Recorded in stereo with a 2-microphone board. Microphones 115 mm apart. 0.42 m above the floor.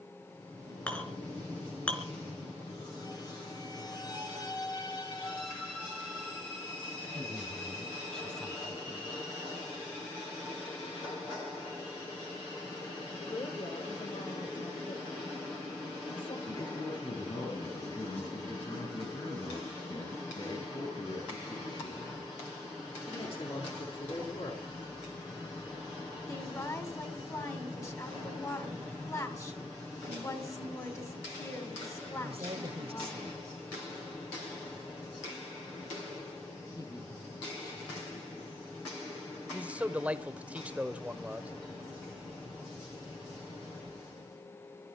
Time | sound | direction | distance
0.9 | a clink | 10° left (ahead or behind) | 3 m
7.0 | a woman speaking | 5° left (ahead or behind) | 2.5 m
13.2 | a woman speaking | 50° left (ahead or behind) | 2 m
16.5 | a man speaking | 40° left (ahead or behind) | 6.5 m
23.1 | a man speaking | 50° left (ahead or behind) | 6 m
26.3 | a woman speaking | 25° left (ahead or behind) | 3 m
32.2 | a man speaking | 55° right (ahead or behind) | 1.7 m
36.6 | a woman speaking | 35° left (ahead or behind) | 3.5 m
39.5 | a man speaking | 10° right (ahead or behind) | 1.2 m